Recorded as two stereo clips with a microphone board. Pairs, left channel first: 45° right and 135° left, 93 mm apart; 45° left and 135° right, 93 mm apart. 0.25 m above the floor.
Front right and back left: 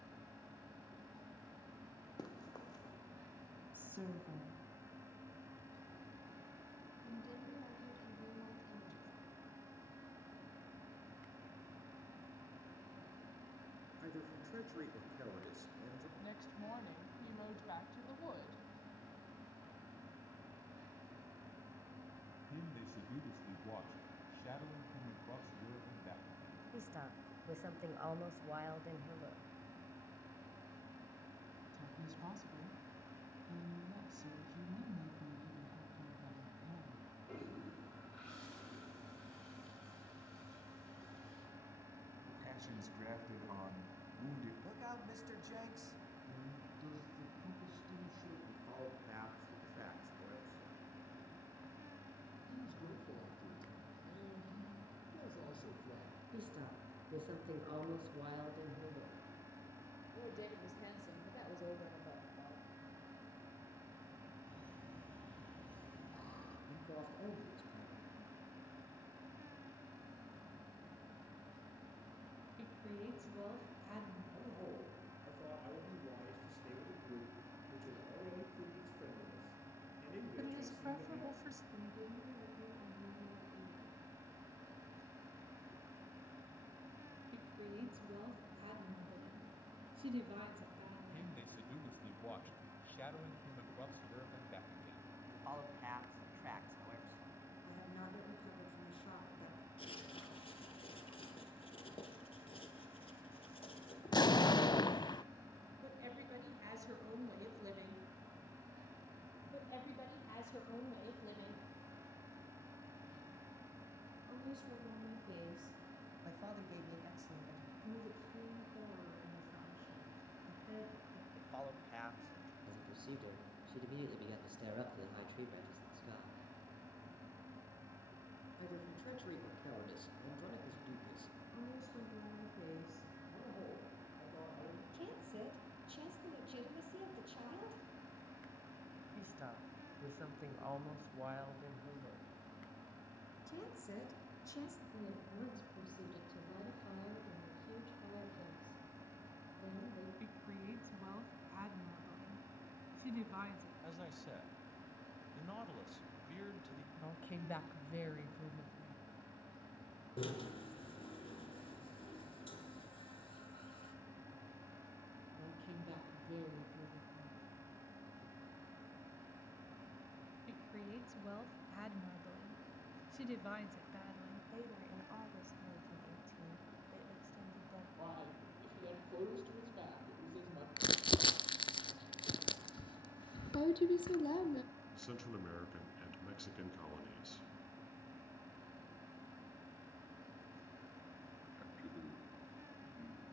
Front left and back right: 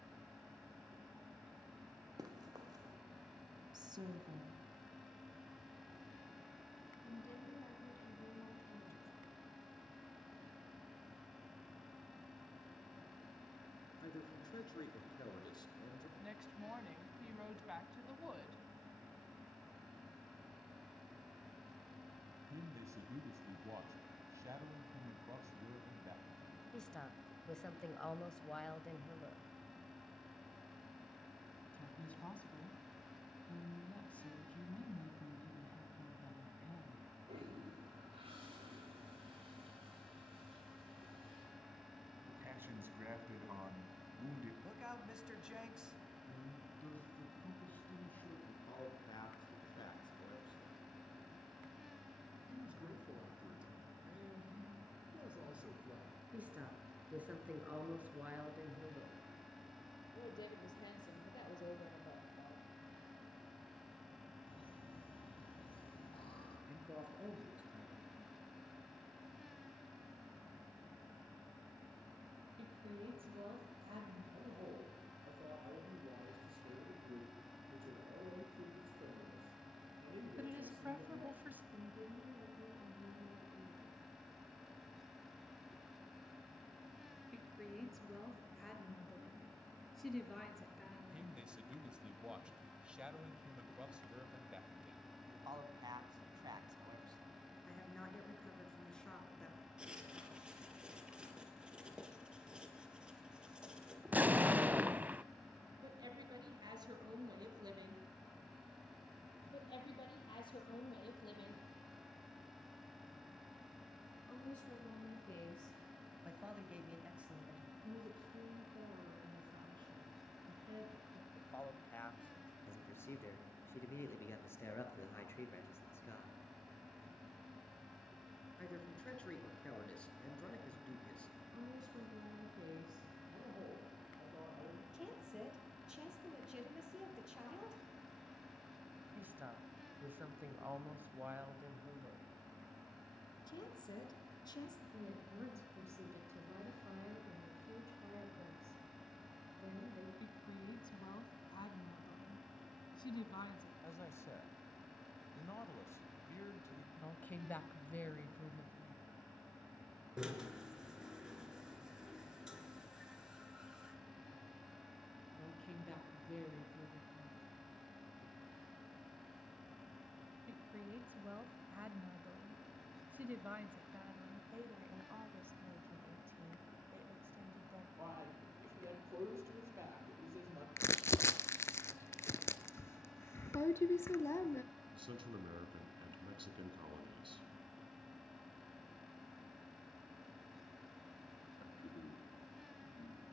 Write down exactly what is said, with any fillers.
observing. Interview having every month images. Either from treachery or cowardice, Andrew. Next morning, he rode back to the wood. Him they sedulously watched, shadowing him across Europe and back again. He stopped, with something almost wild in her look. Nothing's possible. Only that said, you know nothing even after I got it wrong. The passions grafted on wounded. Look out, Mister Jenks! And does the compass still show the follow paths with the facts, boys? He was grateful after it came, and he was also flattered. He stopped, with something almost wild in her look. Lord David was handsome, but that was over and above Paul. He crossed Aldrich's path again. He creates wealth and on the whole, I thought I would be wise to stay with a group which had already proved its friendliness. But it is preferable for... Then didn't you let me enumerate a life? He creates wealth admirably. She divides it that way. Him they sedulously watched, shadowing him across Europe and back again. He followed paths and tracks, however slight. I have not yet recovered from the shock of that. But everybody has her own way of living. But everybody has her own way of living. Almost like normal things. My father gave me an excellent education. There was extreme horror in his astonishment. Her head quickly. It followed paths and... As he perceived her, she'd immediately begun to stare up to the high tree branches in the sky. Either from treachery or cowardice, Andronic was dubious. Almost like normal things. On the whole, I thought I would... Chance it? Chance the legitimacy of the child? He stopped, with something almost wild in her look. Chance it? Chance... They at once proceeded to light a fire in their huge fireplace. Then they... He creates wealth admirably. She divides it. As I said, the Nautilus veered to the... It all came back very vividly. It all came back very vividly. It creates wealth admirably. She divides it badly. Later, in August nineteen eighteen, they extended the... Why, if he had clothes to his back, it was as much... Why would you be so loud now? Central American and Mexican colonies. After the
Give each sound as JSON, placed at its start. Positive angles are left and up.
{"t": 2.2, "sound": "running footsteps", "azimuth_deg": -90, "distance_m": 3.5}
{"t": 3.7, "sound": "a woman speaking", "azimuth_deg": -160, "distance_m": 1.8}
{"t": 7.0, "sound": "a woman speaking", "azimuth_deg": -10, "distance_m": 2.5}
{"t": 14.0, "sound": "a man speaking", "azimuth_deg": 85, "distance_m": 3.0}
{"t": 16.2, "sound": "a woman speaking", "azimuth_deg": -55, "distance_m": 1.5}
{"t": 22.5, "sound": "a man speaking", "azimuth_deg": -95, "distance_m": 1.5}
{"t": 26.7, "sound": "a woman speaking", "azimuth_deg": 120, "distance_m": 1.0}
{"t": 31.7, "sound": "a woman speaking", "azimuth_deg": 115, "distance_m": 2.0}
{"t": 37.3, "sound": "a toilet flushing", "azimuth_deg": -125, "distance_m": 7.5}
{"t": 42.2, "sound": "a man speaking", "azimuth_deg": 165, "distance_m": 2.5}
{"t": 44.6, "sound": "a man speaking", "azimuth_deg": 150, "distance_m": 1.8}
{"t": 46.3, "sound": "a man speaking", "azimuth_deg": 110, "distance_m": 2.5}
{"t": 48.5, "sound": "a man speaking", "azimuth_deg": 80, "distance_m": 3.0}
{"t": 52.5, "sound": "a man speaking", "azimuth_deg": -55, "distance_m": 3.5}
{"t": 56.3, "sound": "a woman speaking", "azimuth_deg": 150, "distance_m": 4.0}
{"t": 60.1, "sound": "a woman speaking", "azimuth_deg": 5, "distance_m": 4.5}
{"t": 64.5, "sound": "laughter", "azimuth_deg": 30, "distance_m": 6.0}
{"t": 66.7, "sound": "a man speaking", "azimuth_deg": -60, "distance_m": 4.0}
{"t": 72.6, "sound": "a woman speaking", "azimuth_deg": -135, "distance_m": 8.5}
{"t": 74.3, "sound": "a man speaking", "azimuth_deg": -130, "distance_m": 5.5}
{"t": 80.4, "sound": "a woman speaking", "azimuth_deg": 165, "distance_m": 1.2}
{"t": 81.7, "sound": "a woman speaking", "azimuth_deg": -175, "distance_m": 3.5}
{"t": 87.3, "sound": "a woman speaking", "azimuth_deg": 135, "distance_m": 5.5}
{"t": 91.1, "sound": "a man speaking", "azimuth_deg": -75, "distance_m": 1.3}
{"t": 95.3, "sound": "a man speaking", "azimuth_deg": -160, "distance_m": 2.0}
{"t": 97.7, "sound": "a woman speaking", "azimuth_deg": -35, "distance_m": 4.0}
{"t": 99.8, "sound": "writing", "azimuth_deg": -55, "distance_m": 3.5}
{"t": 104.0, "sound": "an explosion", "azimuth_deg": -65, "distance_m": 0.5}
{"t": 105.8, "sound": "a woman speaking", "azimuth_deg": -175, "distance_m": 4.5}
{"t": 109.5, "sound": "a woman speaking", "azimuth_deg": 10, "distance_m": 7.0}
{"t": 114.3, "sound": "a woman speaking", "azimuth_deg": 120, "distance_m": 3.5}
{"t": 116.2, "sound": "a man speaking", "azimuth_deg": 155, "distance_m": 1.6}
{"t": 117.8, "sound": "a woman speaking", "azimuth_deg": -165, "distance_m": 3.0}
{"t": 121.3, "sound": "a man speaking", "azimuth_deg": 30, "distance_m": 1.1}
{"t": 122.7, "sound": "a man speaking", "azimuth_deg": 110, "distance_m": 4.0}
{"t": 128.6, "sound": "a man speaking", "azimuth_deg": -30, "distance_m": 2.5}
{"t": 131.5, "sound": "a woman speaking", "azimuth_deg": -95, "distance_m": 3.0}
{"t": 133.3, "sound": "a man speaking", "azimuth_deg": -80, "distance_m": 7.0}
{"t": 134.9, "sound": "a woman speaking", "azimuth_deg": 145, "distance_m": 6.0}
{"t": 139.2, "sound": "a woman speaking", "azimuth_deg": 180, "distance_m": 1.5}
{"t": 143.5, "sound": "a woman speaking", "azimuth_deg": 5, "distance_m": 3.5}
{"t": 144.9, "sound": "a woman speaking", "azimuth_deg": -75, "distance_m": 5.0}
{"t": 150.2, "sound": "a woman speaking", "azimuth_deg": 70, "distance_m": 2.0}
{"t": 153.8, "sound": "a man speaking", "azimuth_deg": 50, "distance_m": 1.1}
{"t": 157.0, "sound": "a woman speaking", "azimuth_deg": 0, "distance_m": 1.1}
{"t": 160.2, "sound": "a drill", "azimuth_deg": -55, "distance_m": 3.5}
{"t": 165.3, "sound": "a woman speaking", "azimuth_deg": 125, "distance_m": 5.0}
{"t": 170.5, "sound": "a woman speaking", "azimuth_deg": -130, "distance_m": 1.0}
{"t": 174.5, "sound": "a woman speaking", "azimuth_deg": 180, "distance_m": 1.3}
{"t": 178.0, "sound": "a man speaking", "azimuth_deg": 165, "distance_m": 6.5}
{"t": 180.8, "sound": "crumpling", "azimuth_deg": -15, "distance_m": 0.8}
{"t": 184.9, "sound": "a man speaking", "azimuth_deg": -130, "distance_m": 2.0}
{"t": 191.6, "sound": "a man speaking", "azimuth_deg": 45, "distance_m": 4.5}